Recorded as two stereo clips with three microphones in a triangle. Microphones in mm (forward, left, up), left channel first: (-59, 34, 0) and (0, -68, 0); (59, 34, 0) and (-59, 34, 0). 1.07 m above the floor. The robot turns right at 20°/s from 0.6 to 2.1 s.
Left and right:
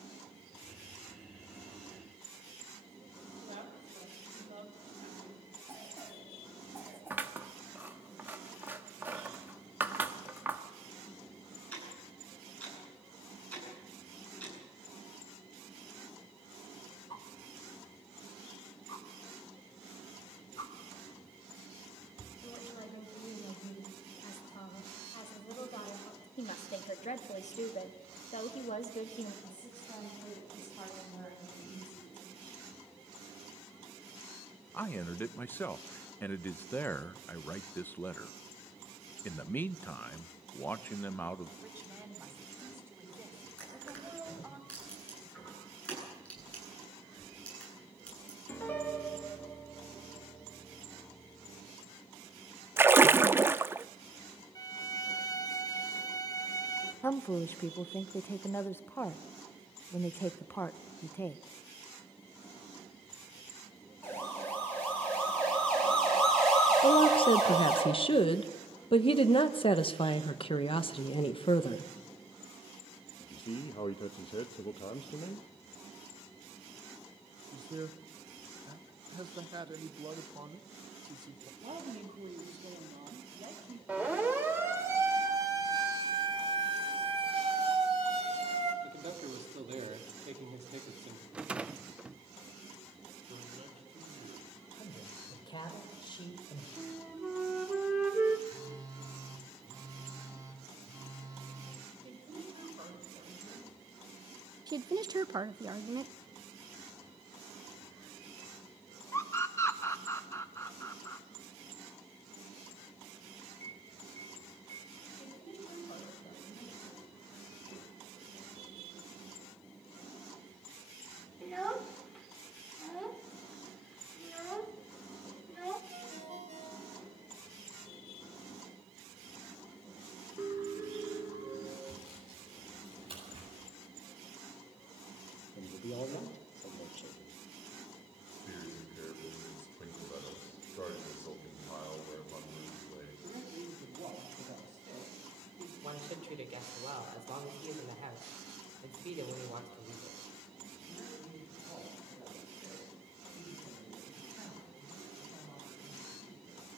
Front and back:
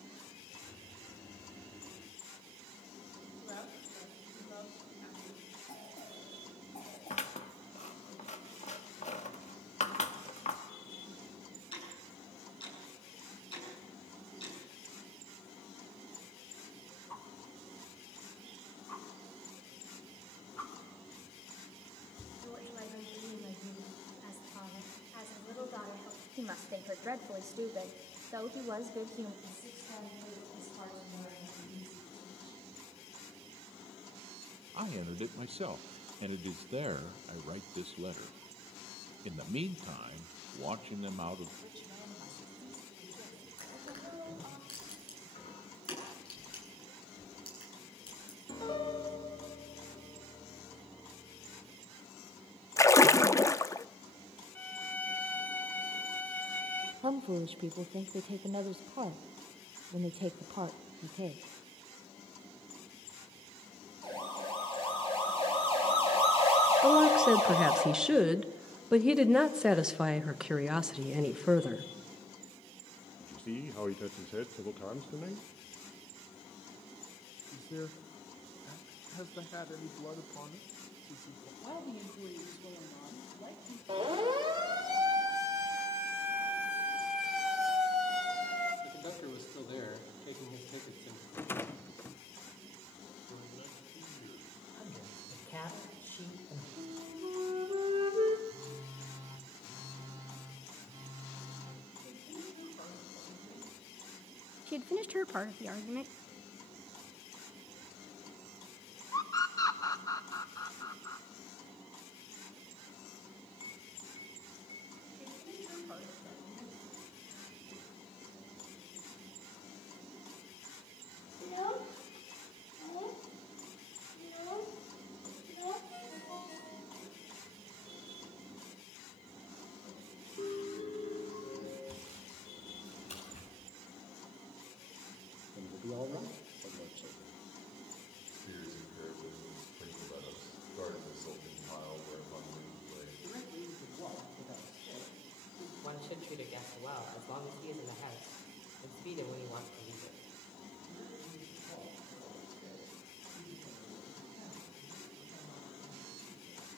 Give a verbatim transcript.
He must think her dreadfully stupid, though he was good-humored. I entered it myself, and it is there I write this letter. In the meantime, watching them out of... Some foolish people think they take another's part when they take the part you take. The lark said perhaps he should, but he did not satisfy her curiosity any further. Did you see how he touched his head several times to me? Is there... has the hat any blood upon it? While the inquiry is going on, let's... The conductor was still there, taking his tickets in. The cattle, sheep, and she had finished her part of the argument. Be all right, said Lord Chapin. Seriously careful is thinking about us starting the sulking pile whereupon we play. Directly you could walk without a stick. One should treat a guest well as long as he is in the house, and speed him when he wants to leave it.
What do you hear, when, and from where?
3.4 s a woman speaking: 50° right, 6.5 m
5.7 s a cough: 10° left, 3 m
7.1 s scissors: 15° left, 1.4 m
11.7 s ticking: 45° left, 8 m
17.1 s a whoosh: 75° left, 2.5 m
22.4 s a woman speaking: 70° left, 5 m
26.4 s a woman speaking: 115° left, 1.8 m
29.4 s a woman speaking: 45° left, 6.5 m
34.7 s a man speaking: 165° right, 0.7 m
41.6 s a woman speaking: 135° right, 4 m
43.6 s crushing: 40° left, 9.5 m
48.5 s a piano: 50° left, 2.5 m
52.8 s a splash: 15° right, 0.5 m
54.5 s a violin: 70° left, 0.7 m
57.0 s a woman speaking: 175° right, 0.9 m
64.0 s a siren: 50° left, 6.5 m; by 67.8 s 30° left, 9.5 m
66.8 s a woman speaking: 95° left, 1.2 m
73.2 s a man speaking: 80° left, 0.8 m
77.5 s a man speaking: 40° right, 0.8 m
81.6 s a woman speaking: 50° right, 2.5 m
83.9 s a siren: 140° right, 3.5 m; by 88.7 s 80° right, 3.5 m
88.8 s a man speaking: 45° right, 2.5 m
91.3 s a rattle: straight ahead, 0.6 m
93.3 s a man speaking: 30° right, 3.5 m
94.8 s a man speaking: 75° left, 4 m
96.8 s a flute: 140° right, 3.5 m
98.5 s a phone buzzing: 120° right, 4 m
102.0 s a woman speaking: 20° right, 5 m
104.7 s a woman speaking: 105° right, 0.5 m
109.1 s a scream: 55° left, 0.7 m
113.6 s a microwave: 35° right, 9.5 m
115.1 s a woman speaking: 95° left, 4.5 m
121.4 s a child speaking: 35° left, 1.6 m
125.9 s a ringtone: 70° right, 5.5 m
130.4 s a piano: 5° left, 3.5 m
131.9 s sawing: 20° right, 8.5 m
135.6 s a man speaking: 130° left, 1.8 m
138.3 s a man speaking: 50° left, 5 m
143.2 s a man speaking: 55° right, 3 m
145.8 s a man speaking: 35° right, 3 m
150.9 s a man speaking: 20° left, 7.5 m